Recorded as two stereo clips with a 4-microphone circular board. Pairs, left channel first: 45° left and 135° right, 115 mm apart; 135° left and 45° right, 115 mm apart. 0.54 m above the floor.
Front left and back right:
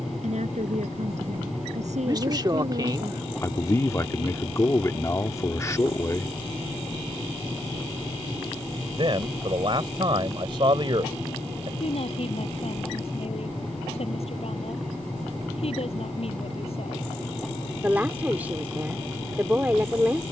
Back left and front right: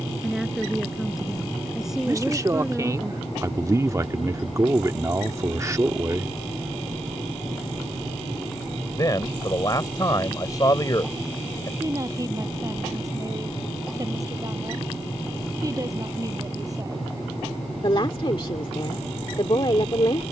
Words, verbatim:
And after we accompany, I see Mister Shawkeen, I believe I can make a go of it now for a short way. Then, for the last time, I saw the earth. Do not heed my son, Miss Mary, said Mister Bumble. He does not mean what he says. The last time she was there, the boy left a list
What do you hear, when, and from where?
0.2 s a woman speaking: 130° right
2.0 s a man speaking: 95° right
3.4 s a man speaking: straight ahead
9.0 s a man speaking: 170° right
11.8 s a woman speaking: 15° left
17.8 s a woman speaking: 155° left